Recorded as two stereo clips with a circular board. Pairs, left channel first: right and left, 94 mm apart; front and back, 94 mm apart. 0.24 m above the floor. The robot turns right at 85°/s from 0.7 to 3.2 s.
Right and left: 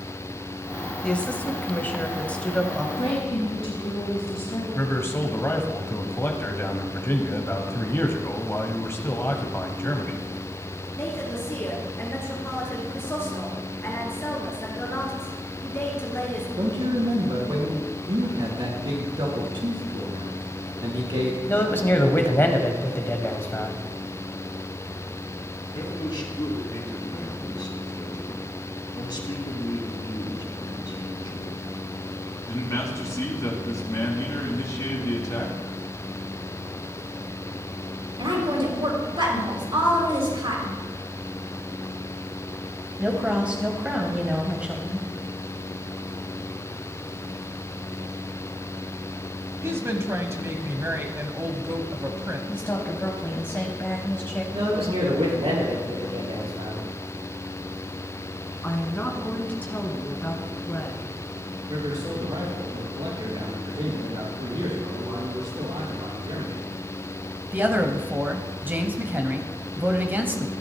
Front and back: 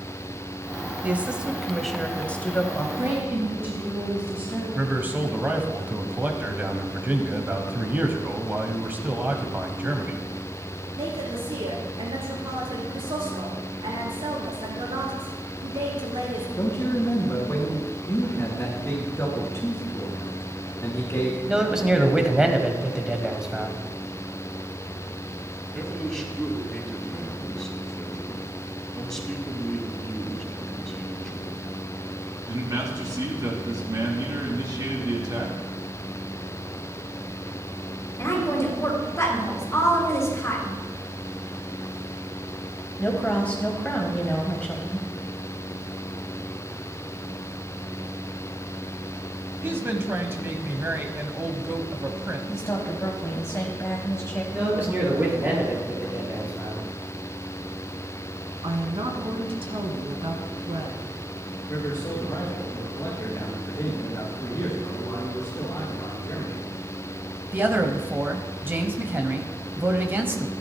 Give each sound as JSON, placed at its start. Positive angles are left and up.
{"t": 1.0, "sound": "a woman speaking", "azimuth_deg": -155, "distance_m": 1.0}
{"t": 3.0, "sound": "a woman speaking", "azimuth_deg": -130, "distance_m": 3.0}
{"t": 4.8, "sound": "a man speaking", "azimuth_deg": -130, "distance_m": 1.1}
{"t": 11.0, "sound": "a woman speaking", "azimuth_deg": -155, "distance_m": 4.0}
{"t": 16.6, "sound": "a man speaking", "azimuth_deg": 60, "distance_m": 3.0}
{"t": 21.5, "sound": "a man speaking", "azimuth_deg": -105, "distance_m": 1.1}
{"t": 25.7, "sound": "a man speaking", "azimuth_deg": -85, "distance_m": 2.0}
{"t": 32.5, "sound": "a man speaking", "azimuth_deg": -140, "distance_m": 2.5}
{"t": 38.2, "sound": "a woman speaking", "azimuth_deg": 60, "distance_m": 4.5}
{"t": 43.0, "sound": "a woman speaking", "azimuth_deg": 40, "distance_m": 1.3}
{"t": 49.6, "sound": "a woman speaking", "azimuth_deg": 130, "distance_m": 1.1}
{"t": 52.5, "sound": "a woman speaking", "azimuth_deg": -40, "distance_m": 1.3}
{"t": 54.5, "sound": "a man speaking", "azimuth_deg": 105, "distance_m": 4.5}
{"t": 58.6, "sound": "a woman speaking", "azimuth_deg": -165, "distance_m": 2.0}
{"t": 61.7, "sound": "a man speaking", "azimuth_deg": 65, "distance_m": 3.5}
{"t": 67.5, "sound": "a man speaking", "azimuth_deg": 135, "distance_m": 1.0}